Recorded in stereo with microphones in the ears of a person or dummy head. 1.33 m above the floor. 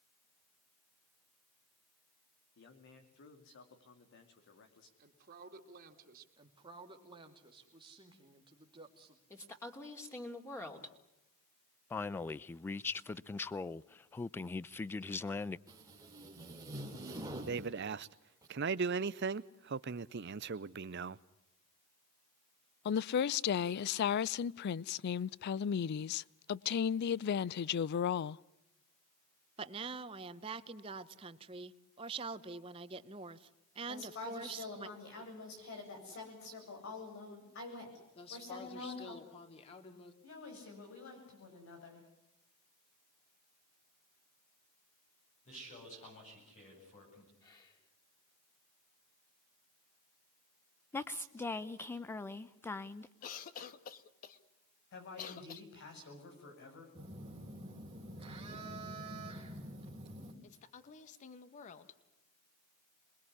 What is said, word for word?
The young man threw himself upon the bench with a reckless... And proud Atlantis, and proud Atlantis was sinking into the depths of... It's the ugliest thing in the world. Finally, he reached for the control, hoping he'd figured his landing. David asked, "Can I do anything?" hoping that the answer would be no. On the first day, a Saracen prince named Palamedes obtained the advantage over all. But now I am back in God's country, or shall be when I get north. And of course, still upon the outermost head of that seventh circle, all alone, I went. Thus farther still upon the outermost. We always do what we like to one another. This shows how much he cared for. Next day he came early, dined. Have I indeed passed over forever? It's the ugliest thing in the world.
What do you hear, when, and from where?
2.5 s a man speaking: 60° left (ahead or behind), 3.5 m
5.0 s a woman speaking: 50° right (ahead or behind), 2.5 m
6.4 s a woman speaking: 30° right (ahead or behind), 3 m
9.3 s a woman speaking: 15° left (ahead or behind), 3 m
11.9 s a man speaking: 15° left (ahead or behind), 0.6 m
15.7 s tape being pulled: 20° right (ahead or behind), 2.5 m
17.5 s a man speaking: 60° right (ahead or behind), 0.6 m
22.9 s a woman speaking: 60° left (ahead or behind), 0.6 m
29.6 s a woman speaking: 30° right (ahead or behind), 1.3 m
33.9 s a woman speaking: 60° left (ahead or behind), 8 m
38.1 s a woman speaking: 35° left (ahead or behind), 3 m
40.2 s a woman speaking: 70° left (ahead or behind), 6.5 m
45.5 s a man speaking: 35° left (ahead or behind), 9 m
47.4 s whispering: 25° left (ahead or behind), 4 m
50.9 s a woman speaking: 10° left (ahead or behind), 0.8 m
53.2 s a cough: 50° left (ahead or behind), 1.7 m
54.9 s a man speaking: 60° left (ahead or behind), 6.5 m
57.0 s a phone buzzing: 30° right (ahead or behind), 4 m
60.4 s a woman speaking: 45° left (ahead or behind), 1.9 m